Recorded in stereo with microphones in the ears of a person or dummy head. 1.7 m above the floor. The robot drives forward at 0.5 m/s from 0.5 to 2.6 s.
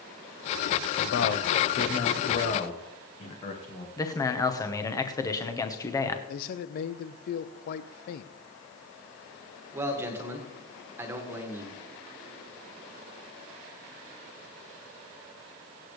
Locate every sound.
1.0 s a man speaking: 65° left (ahead or behind), 0.9 m; by 3.9 s 35° left (ahead or behind), 1.4 m
4.0 s a man speaking: 15° left (ahead or behind), 1.2 m
6.3 s a man speaking: 55° left (ahead or behind), 0.8 m
9.7 s a man speaking: 15° right (ahead or behind), 1.9 m